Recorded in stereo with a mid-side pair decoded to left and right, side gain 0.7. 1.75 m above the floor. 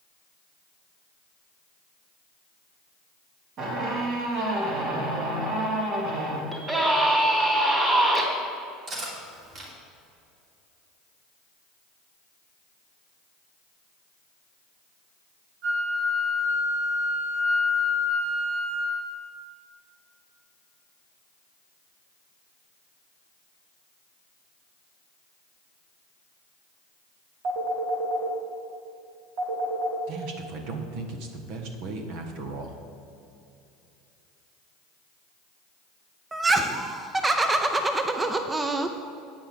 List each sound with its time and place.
3.6 s a squeak: 55° right, 2 m
6.5 s a scream: 15° right, 3 m
8.9 s cutlery clinking: 45° right, 3 m
15.6 s a flute: 70° right, 3 m
27.4 s a phone ringing: 65° right, 2 m
30.1 s a man speaking: 70° right, 1.3 m
36.3 s laughter: 20° right, 0.6 m